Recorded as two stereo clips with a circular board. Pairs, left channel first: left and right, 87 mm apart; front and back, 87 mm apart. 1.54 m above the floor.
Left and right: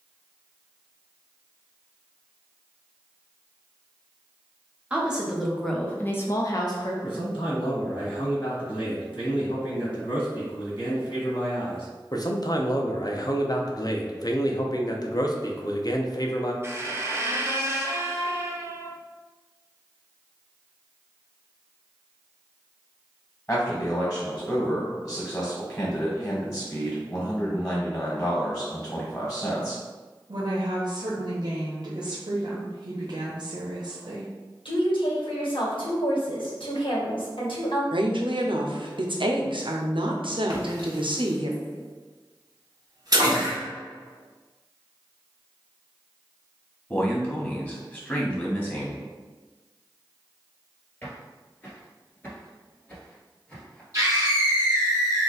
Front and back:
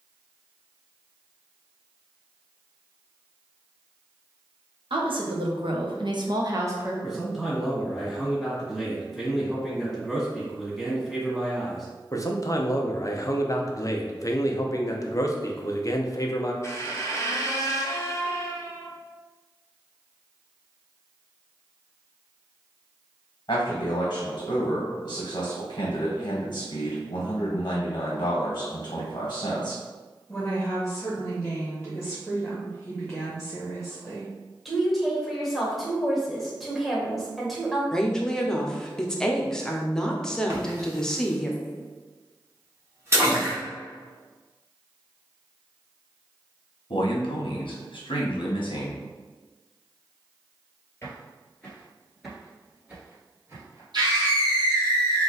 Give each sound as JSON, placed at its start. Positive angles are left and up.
{"t": 4.9, "sound": "a woman speaking", "azimuth_deg": -170, "distance_m": 1.1}
{"t": 7.0, "sound": "a man speaking", "azimuth_deg": 90, "distance_m": 1.8}
{"t": 12.1, "sound": "a man speaking", "azimuth_deg": 50, "distance_m": 0.6}
{"t": 16.6, "sound": "a squeak", "azimuth_deg": -45, "distance_m": 0.7}
{"t": 23.5, "sound": "a man speaking", "azimuth_deg": 35, "distance_m": 1.4}
{"t": 30.3, "sound": "a woman speaking", "azimuth_deg": -80, "distance_m": 0.8}
{"t": 34.6, "sound": "a woman speaking", "azimuth_deg": 90, "distance_m": 1.6}
{"t": 37.9, "sound": "a woman speaking", "azimuth_deg": -85, "distance_m": 0.7}
{"t": 40.5, "sound": "a splash", "azimuth_deg": -125, "distance_m": 1.3}
{"t": 46.9, "sound": "a man speaking", "azimuth_deg": 15, "distance_m": 1.1}
{"t": 51.0, "sound": "footsteps", "azimuth_deg": 40, "distance_m": 1.8}
{"t": 53.9, "sound": "a scream", "azimuth_deg": -145, "distance_m": 1.9}